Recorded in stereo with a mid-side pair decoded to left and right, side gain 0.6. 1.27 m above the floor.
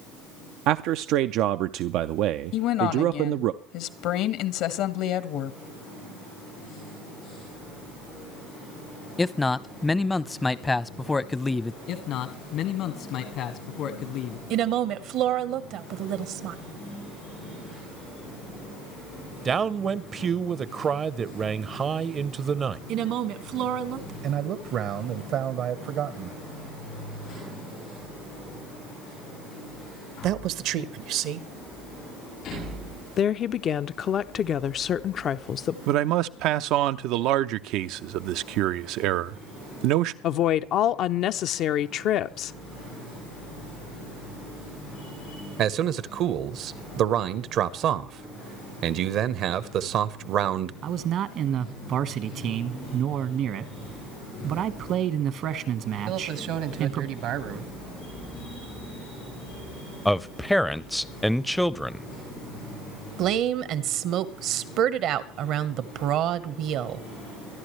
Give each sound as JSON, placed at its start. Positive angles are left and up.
{"t": 0.7, "sound": "a man speaking", "azimuth_deg": -65, "distance_m": 0.5}
{"t": 2.5, "sound": "a woman speaking", "azimuth_deg": 70, "distance_m": 1.4}
{"t": 9.2, "sound": "a man speaking", "azimuth_deg": 15, "distance_m": 0.8}
{"t": 11.9, "sound": "a man speaking", "azimuth_deg": 70, "distance_m": 1.7}
{"t": 14.5, "sound": "a woman speaking", "azimuth_deg": -65, "distance_m": 1.3}
{"t": 19.4, "sound": "a man speaking", "azimuth_deg": -35, "distance_m": 0.8}
{"t": 22.9, "sound": "a woman speaking", "azimuth_deg": -65, "distance_m": 1.7}
{"t": 24.2, "sound": "a man speaking", "azimuth_deg": -60, "distance_m": 1.2}
{"t": 30.2, "sound": "a man speaking", "azimuth_deg": -65, "distance_m": 1.1}
{"t": 33.2, "sound": "a woman speaking", "azimuth_deg": 45, "distance_m": 0.6}
{"t": 35.9, "sound": "a man speaking", "azimuth_deg": -70, "distance_m": 0.7}
{"t": 40.2, "sound": "a woman speaking", "azimuth_deg": 60, "distance_m": 0.7}
{"t": 45.6, "sound": "a man speaking", "azimuth_deg": -60, "distance_m": 1.0}
{"t": 50.8, "sound": "a man speaking", "azimuth_deg": -55, "distance_m": 1.3}
{"t": 56.1, "sound": "a man speaking", "azimuth_deg": -70, "distance_m": 1.6}
{"t": 60.0, "sound": "a man speaking", "azimuth_deg": 0, "distance_m": 0.7}
{"t": 63.2, "sound": "a woman speaking", "azimuth_deg": -60, "distance_m": 1.2}